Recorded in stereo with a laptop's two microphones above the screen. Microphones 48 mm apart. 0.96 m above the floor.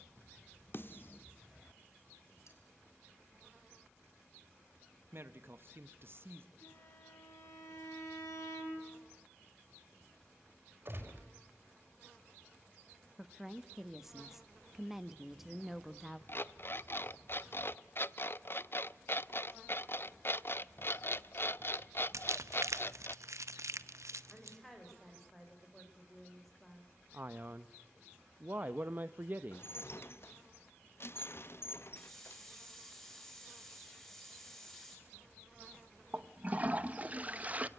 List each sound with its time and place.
0.7 s a snare drum: 45° left (ahead or behind), 1.1 m
2.5 s cutlery clinking: 65° left (ahead or behind), 4 m
5.1 s a man speaking: 50° right (ahead or behind), 1.2 m
6.6 s a violin: 70° left (ahead or behind), 8 m
10.8 s a gunshot: 50° right (ahead or behind), 5 m
13.2 s a woman speaking: 5° right (ahead or behind), 1.5 m
16.3 s an alarm clock: 45° left (ahead or behind), 0.6 m
22.1 s crumpling: 75° right (ahead or behind), 0.8 m
24.3 s a woman speaking: 10° left (ahead or behind), 4 m
27.1 s a man speaking: 40° right (ahead or behind), 0.8 m
29.5 s dishes clattering: 50° left (ahead or behind), 0.8 m
32.0 s a hiss: 10° left (ahead or behind), 3.5 m
36.1 s a toilet flushing: 30° right (ahead or behind), 0.9 m